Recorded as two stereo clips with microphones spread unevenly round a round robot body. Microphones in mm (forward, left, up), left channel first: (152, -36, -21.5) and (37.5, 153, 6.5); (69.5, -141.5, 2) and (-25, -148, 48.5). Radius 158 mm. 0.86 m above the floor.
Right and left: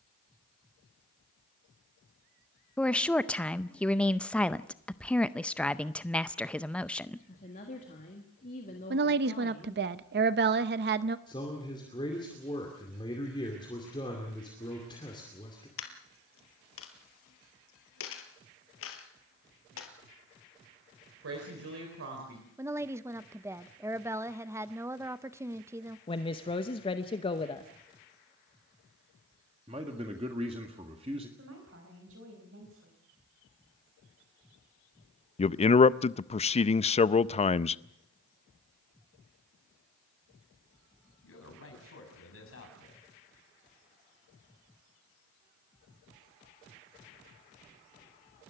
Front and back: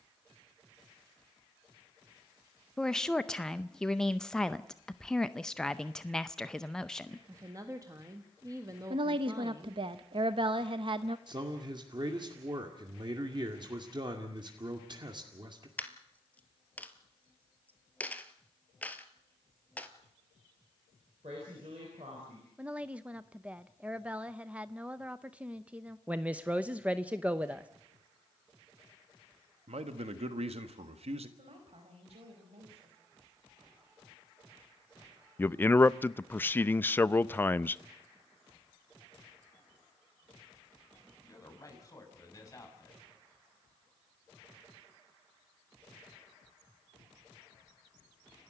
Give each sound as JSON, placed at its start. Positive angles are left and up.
{"t": 2.8, "sound": "a woman speaking", "azimuth_deg": 10, "distance_m": 0.5}
{"t": 7.3, "sound": "a woman speaking", "azimuth_deg": -110, "distance_m": 1.7}
{"t": 8.9, "sound": "a woman speaking", "azimuth_deg": 135, "distance_m": 0.6}
{"t": 11.3, "sound": "a man speaking", "azimuth_deg": -130, "distance_m": 2.5}
{"t": 15.8, "sound": "a dropped coin", "azimuth_deg": -80, "distance_m": 1.7}
{"t": 21.2, "sound": "a woman speaking", "azimuth_deg": 125, "distance_m": 4.5}
{"t": 22.6, "sound": "a woman speaking", "azimuth_deg": 45, "distance_m": 0.6}
{"t": 26.1, "sound": "a woman speaking", "azimuth_deg": -65, "distance_m": 0.8}
{"t": 29.7, "sound": "a man speaking", "azimuth_deg": -165, "distance_m": 1.7}
{"t": 31.4, "sound": "a woman speaking", "azimuth_deg": 175, "distance_m": 4.0}
{"t": 35.4, "sound": "a man speaking", "azimuth_deg": -20, "distance_m": 0.5}
{"t": 41.2, "sound": "a man speaking", "azimuth_deg": -50, "distance_m": 6.5}